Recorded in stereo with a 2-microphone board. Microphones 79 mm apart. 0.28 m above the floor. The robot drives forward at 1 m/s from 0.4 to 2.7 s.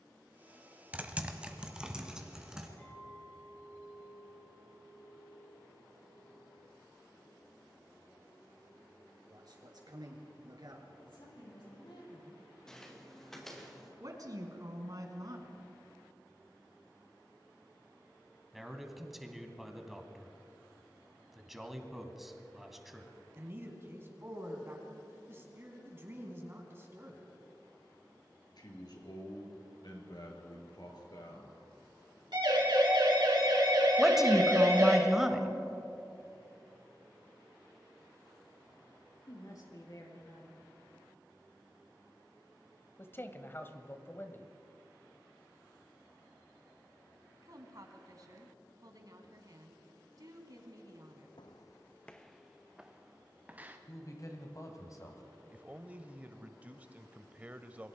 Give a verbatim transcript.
Watch what's coming. Look out. Something's the matter. What do you call my line? Narrative continued by the Doctor. The Jolly Boat's last trip. In neither case, forward or backward, the spirit of the dream is not disturbed. She was old and badly tossed down. What do you call my line? You must be very young. Was Tink in the house we built for Wendy? Come, Papa Fisher, holding out her hand. Do give me the honor. He will be getting above himself. If only he had reduced and compared his observations.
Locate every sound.
0.9 s typing on a keyboard: 20° right (ahead or behind), 1.2 m; by 2.7 s 10° right (ahead or behind), 2.5 m
2.8 s a clink: 25° left (ahead or behind), 10 m
9.3 s a man speaking: 60° right (ahead or behind), 4 m
11.0 s a woman speaking: 80° left, 9 m
12.7 s footsteps: 10° left (ahead or behind), 3.5 m; by 13.9 s 5° left (ahead or behind), 5 m
14.0 s a woman speaking: 50° right (ahead or behind), 3 m
18.5 s a man speaking: 5° right (ahead or behind), 2 m
23.4 s a man speaking: 30° right (ahead or behind), 3 m
28.6 s a man speaking: 60° left (ahead or behind), 4.5 m
32.3 s a siren: 65° right (ahead or behind), 4.5 m; by 35.0 s 45° right (ahead or behind), 6 m
34.0 s a woman speaking: 5° right (ahead or behind), 1.4 m
39.3 s a woman speaking: 45° left (ahead or behind), 4.5 m
43.0 s a man speaking: 30° left (ahead or behind), 1.3 m
47.4 s a woman speaking: 50° right (ahead or behind), 2.5 m
51.4 s footsteps: 70° left (ahead or behind), 0.6 m; by 53.8 s 20° right (ahead or behind), 2.5 m
53.9 s a man speaking: 45° left (ahead or behind), 2 m
55.5 s a man speaking: 15° right (ahead or behind), 0.9 m